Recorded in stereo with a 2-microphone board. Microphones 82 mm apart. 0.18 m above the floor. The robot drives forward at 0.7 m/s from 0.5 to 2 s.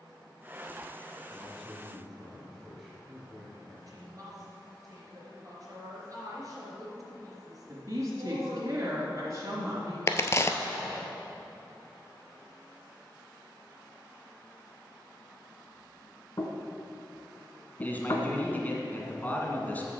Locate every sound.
1.3 s a man speaking: 5° right (ahead or behind), 2.5 m; by 3.8 s centre (ahead or behind), 3 m
3.9 s a woman speaking: 45° right (ahead or behind), 3 m
7.7 s a woman speaking: 35° right (ahead or behind), 2.5 m
10.1 s a crack: 35° left (ahead or behind), 0.6 m
16.4 s knocking: 50° left (ahead or behind), 1.2 m
17.8 s a man speaking: 20° left (ahead or behind), 1.7 m